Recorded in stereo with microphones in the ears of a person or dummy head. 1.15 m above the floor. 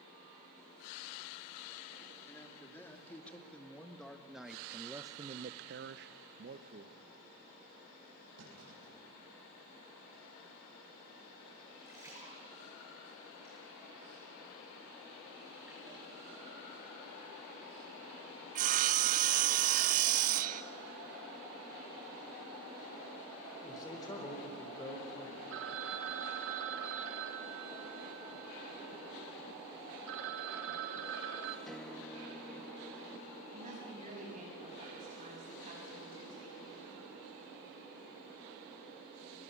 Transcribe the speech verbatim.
And after that, he took them one dark night and left them in the parish mortuary. Some trouble with the belt.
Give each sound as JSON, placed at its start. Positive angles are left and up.
{"t": 2.3, "sound": "a man speaking", "side_deg": 10, "distance_m": 3.0}
{"t": 8.4, "sound": "a clunk", "side_deg": -65, "distance_m": 10.0}
{"t": 11.8, "sound": "a splash", "side_deg": -10, "distance_m": 7.0}
{"t": 18.6, "sound": "sawing", "side_deg": -40, "distance_m": 0.5}
{"t": 23.6, "sound": "a man speaking", "side_deg": 20, "distance_m": 4.0}
{"t": 25.5, "sound": "a phone ringing", "side_deg": -65, "distance_m": 1.0}
{"t": 31.7, "sound": "a guitar", "side_deg": 0, "distance_m": 0.7}
{"t": 33.5, "sound": "a woman speaking", "side_deg": -40, "distance_m": 6.5}